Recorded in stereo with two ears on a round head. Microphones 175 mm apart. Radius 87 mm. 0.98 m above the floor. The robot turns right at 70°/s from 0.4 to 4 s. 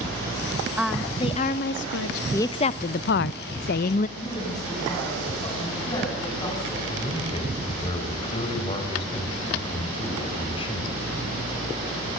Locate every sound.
0.8 s a woman speaking: 5° right, 1.6 m; by 2.2 s 95° left, 1.6 m
2.3 s a woman speaking: 15° left, 0.5 m; by 4.1 s 130° left, 0.5 m
4.2 s a woman speaking: 20° left (ahead or behind), 7 m
6.9 s a man speaking: 30° left (ahead or behind), 5.5 m